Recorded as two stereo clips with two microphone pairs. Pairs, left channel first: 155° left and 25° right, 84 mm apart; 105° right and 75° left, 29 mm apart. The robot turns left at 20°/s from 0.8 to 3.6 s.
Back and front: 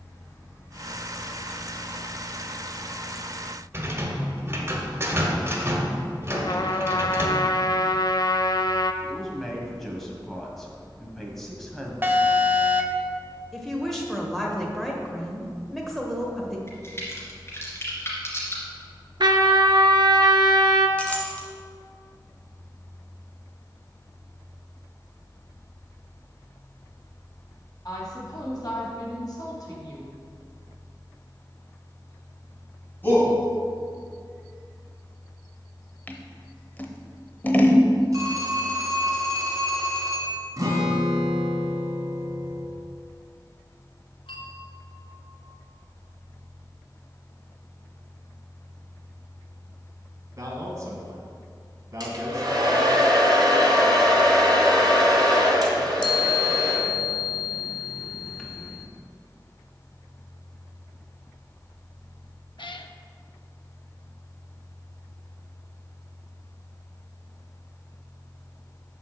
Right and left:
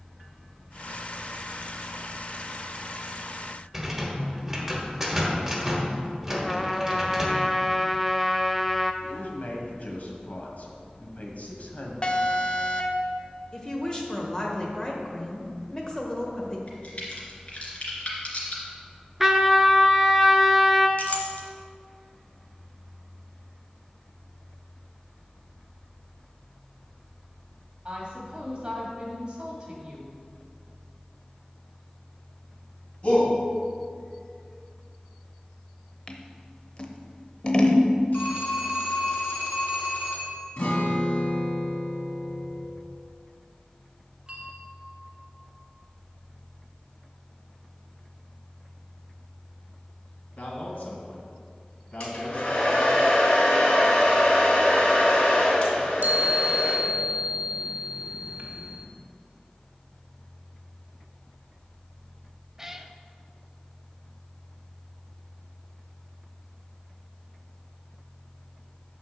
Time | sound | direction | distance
3.7 | a rattle | 5° left | 1.4 m
6.3 | a trumpet | 170° left | 0.5 m
9.0 | a man speaking | 120° right | 1.8 m
12.0 | an alarm | 75° right | 0.7 m
13.5 | a woman speaking | 125° right | 1.4 m
16.7 | a crack | 150° right | 2.5 m
19.2 | a trumpet | 5° right | 0.8 m
21.0 | a clink | 135° right | 1.7 m
27.9 | a woman speaking | 130° left | 2.5 m
33.0 | a shout | 145° right | 3 m
36.1 | scissors | 150° right | 0.8 m
38.1 | a phone ringing | 75° right | 2.5 m
40.6 | a guitar | 70° right | 2 m
44.3 | a bell | 140° left | 1.7 m
50.4 | a man speaking | 75° right | 2.5 m
52.0 | a hair dryer | 60° right | 2.5 m
55.8 | a chime | 80° left | 1.2 m
62.6 | a cat meowing | 150° left | 0.5 m